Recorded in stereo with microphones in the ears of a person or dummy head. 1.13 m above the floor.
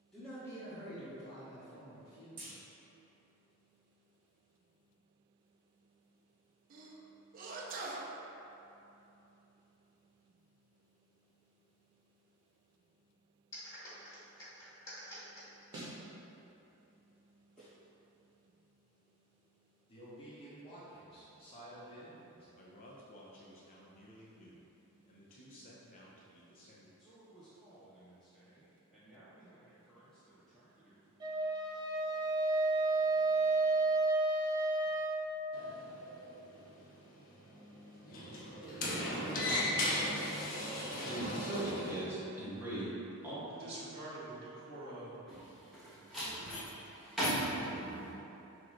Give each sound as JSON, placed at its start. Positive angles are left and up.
{"t": 0.1, "sound": "a man speaking", "side_deg": 0, "distance_m": 1.2}
{"t": 2.4, "sound": "a clunk", "side_deg": -35, "distance_m": 0.6}
{"t": 6.7, "sound": "a sneeze", "side_deg": -45, "distance_m": 0.8}
{"t": 13.5, "sound": "a clap", "side_deg": 15, "distance_m": 2.0}
{"t": 15.7, "sound": "a snare drum", "side_deg": -25, "distance_m": 0.8}
{"t": 17.6, "sound": "footsteps", "side_deg": 5, "distance_m": 1.3}
{"t": 19.9, "sound": "a man speaking", "side_deg": 25, "distance_m": 1.0}
{"t": 22.6, "sound": "a man speaking", "side_deg": 35, "distance_m": 0.6}
{"t": 27.0, "sound": "a man speaking", "side_deg": 0, "distance_m": 1.7}
{"t": 31.2, "sound": "a flute", "side_deg": -25, "distance_m": 0.5}
{"t": 35.5, "sound": "a sliding door", "side_deg": 40, "distance_m": 0.9}
{"t": 41.0, "sound": "a man speaking", "side_deg": -15, "distance_m": 2.0}
{"t": 43.5, "sound": "a man speaking", "side_deg": -35, "distance_m": 1.9}
{"t": 45.3, "sound": "a door slam", "side_deg": -5, "distance_m": 1.2}